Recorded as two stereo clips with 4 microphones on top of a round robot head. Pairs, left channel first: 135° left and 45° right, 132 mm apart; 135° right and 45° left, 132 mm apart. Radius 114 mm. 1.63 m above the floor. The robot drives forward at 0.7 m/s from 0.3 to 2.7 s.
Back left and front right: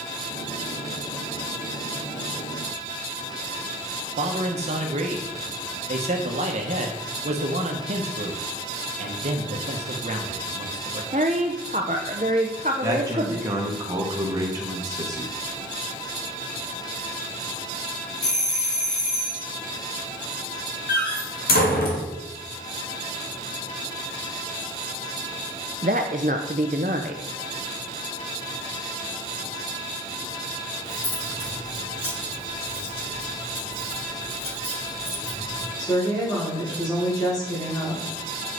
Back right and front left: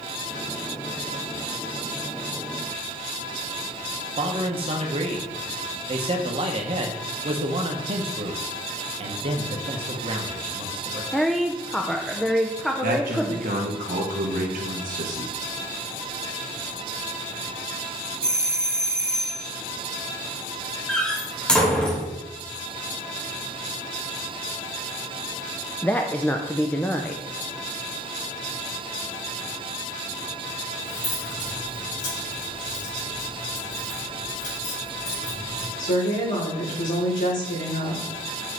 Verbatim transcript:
Father and son agreed. They said the light ahead was the one on Kinsbrew, and then the vessel grounded amongst the birds. Very proper, very proper, very quick. Captain began to call to Rachel and Sissy. That is not to be denied. Sergei alone, which was only just getting up.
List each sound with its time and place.
4.2 s a man speaking: 5° right, 1.2 m
11.1 s a woman speaking: 50° right, 0.6 m
12.8 s a man speaking: 25° left, 1.4 m
18.2 s a doorbell: 110° left, 1.2 m
20.9 s a door slam: 140° left, 1.7 m
25.8 s a woman speaking: 60° right, 0.6 m
30.8 s keys jangling: 170° right, 5 m
35.8 s a woman speaking: 160° right, 4 m